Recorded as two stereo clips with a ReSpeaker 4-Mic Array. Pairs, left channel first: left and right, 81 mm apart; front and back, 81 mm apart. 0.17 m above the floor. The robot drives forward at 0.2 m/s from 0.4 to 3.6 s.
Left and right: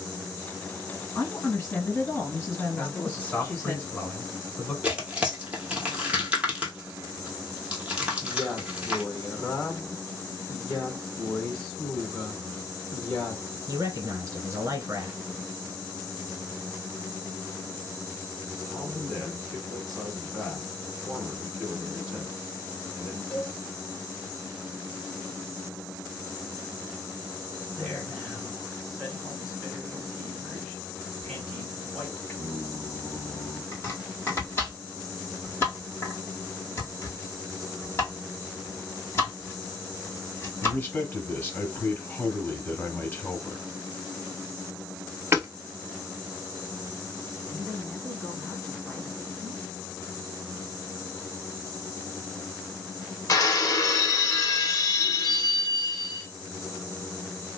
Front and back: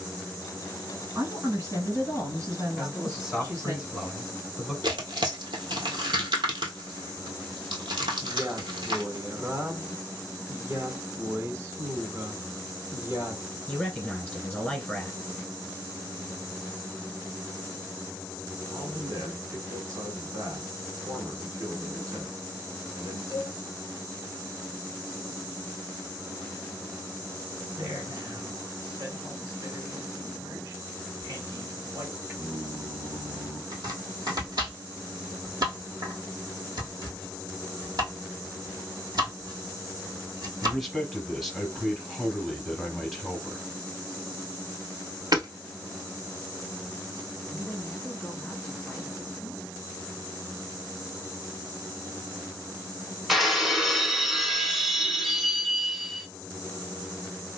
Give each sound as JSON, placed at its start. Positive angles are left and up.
{"t": 1.1, "sound": "a woman speaking", "azimuth_deg": 130, "distance_m": 2.0}
{"t": 2.8, "sound": "a man speaking", "azimuth_deg": 95, "distance_m": 1.2}
{"t": 4.8, "sound": "tearing paper", "azimuth_deg": -165, "distance_m": 1.1}
{"t": 8.2, "sound": "a man speaking", "azimuth_deg": 150, "distance_m": 1.8}
{"t": 13.7, "sound": "a man speaking", "azimuth_deg": -80, "distance_m": 1.2}
{"t": 18.7, "sound": "a man speaking", "azimuth_deg": 175, "distance_m": 1.9}
{"t": 23.3, "sound": "a cowbell", "azimuth_deg": 140, "distance_m": 2.0}
{"t": 27.8, "sound": "a man speaking", "azimuth_deg": 180, "distance_m": 2.5}
{"t": 32.3, "sound": "singing", "azimuth_deg": 140, "distance_m": 1.0}
{"t": 33.7, "sound": "chopping", "azimuth_deg": 150, "distance_m": 1.4}
{"t": 40.6, "sound": "a man speaking", "azimuth_deg": 85, "distance_m": 1.2}
{"t": 45.3, "sound": "hammering", "azimuth_deg": -150, "distance_m": 1.1}
{"t": 47.5, "sound": "a man speaking", "azimuth_deg": 45, "distance_m": 1.3}
{"t": 53.3, "sound": "breaking glass", "azimuth_deg": 95, "distance_m": 0.8}